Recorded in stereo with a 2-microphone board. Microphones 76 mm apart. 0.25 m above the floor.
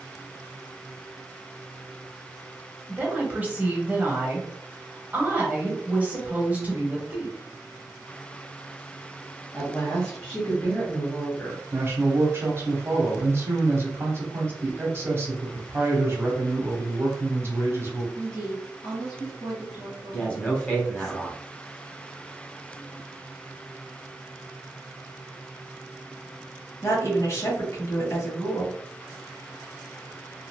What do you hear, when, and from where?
2.9 s a woman speaking: 20° right (ahead or behind), 1.1 m
9.5 s a woman speaking: 15° left (ahead or behind), 1.4 m
11.7 s a man speaking: 30° right (ahead or behind), 1.1 m
18.1 s a woman speaking: 55° left (ahead or behind), 1.9 m
20.1 s a man speaking: 15° left (ahead or behind), 1.1 m
26.8 s a woman speaking: 40° left (ahead or behind), 1.3 m